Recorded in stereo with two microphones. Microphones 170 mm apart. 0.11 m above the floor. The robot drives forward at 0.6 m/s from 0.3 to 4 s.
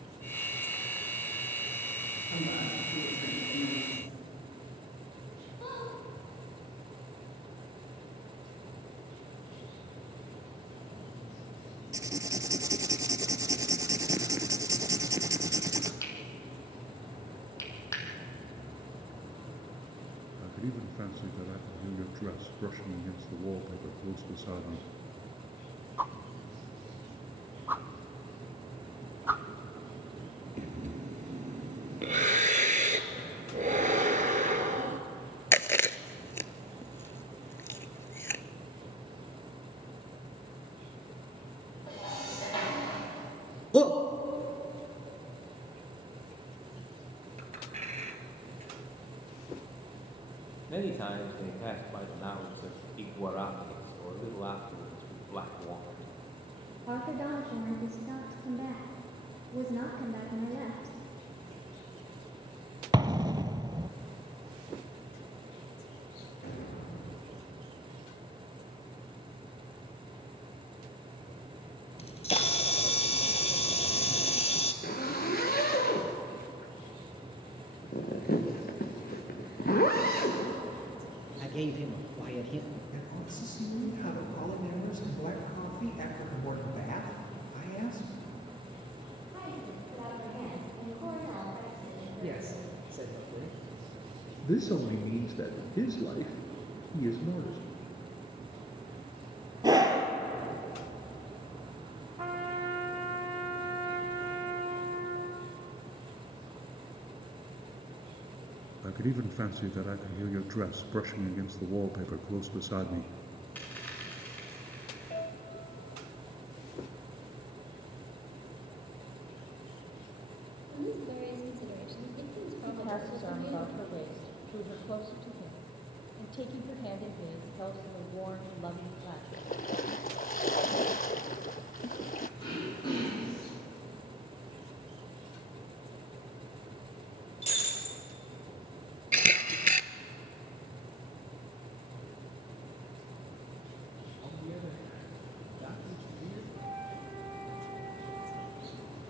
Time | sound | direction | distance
2.3 | a woman speaking | 80° left | 7 m
5.6 | a squeak | 30° left (ahead or behind) | 8 m
11.9 | writing | 20° right (ahead or behind) | 0.9 m
16.0 | cutlery clinking | 15° left (ahead or behind) | 2.5 m
20.4 | a man speaking | 20° right (ahead or behind) | 1.3 m
26.0 | a whoosh | 10° right (ahead or behind) | 0.8 m
30.6 | breathing | 50° right (ahead or behind) | 1.1 m
35.5 | chewing | 15° left (ahead or behind) | 0.5 m
41.9 | dishes clattering | 30° left (ahead or behind) | 8 m
43.7 | a shout | 5° left (ahead or behind) | 1.5 m
47.4 | a clink | 45° right (ahead or behind) | 1.7 m
50.7 | a man speaking | 10° left (ahead or behind) | 3 m
56.9 | a woman speaking | 15° right (ahead or behind) | 3 m
62.9 | an explosion | 25° right (ahead or behind) | 0.5 m
66.4 | an explosion | 75° left (ahead or behind) | 5.5 m
72.0 | a camera shutter | 40° left (ahead or behind) | 1.2 m
74.8 | a zipper | 60° left (ahead or behind) | 2.5 m
81.4 | a man speaking | centre (ahead or behind) | 2.5 m
82.9 | a man speaking | 50° left (ahead or behind) | 6 m
89.3 | a woman speaking | 15° right (ahead or behind) | 8 m
92.2 | a man speaking | 30° right (ahead or behind) | 2.5 m
94.4 | a man speaking | 20° left (ahead or behind) | 1.6 m
99.6 | a scream | 25° right (ahead or behind) | 2.5 m
102.2 | a trumpet | 30° right (ahead or behind) | 4.5 m
108.8 | a man speaking | 20° right (ahead or behind) | 1.2 m
113.5 | a dropped coin | 10° left (ahead or behind) | 5.5 m
115.1 | a piano | 60° left (ahead or behind) | 1.8 m
120.7 | a woman speaking | 65° right (ahead or behind) | 3.5 m
122.7 | a woman speaking | 30° left (ahead or behind) | 3 m
129.3 | a splash | 55° left (ahead or behind) | 0.6 m
132.4 | throat clearing | 25° left (ahead or behind) | 9.5 m
137.4 | breaking glass | 40° left (ahead or behind) | 6.5 m
139.1 | a camera shutter | 55° right (ahead or behind) | 0.5 m
144.2 | a man speaking | 40° right (ahead or behind) | 3 m
146.5 | a flute | 30° right (ahead or behind) | 4 m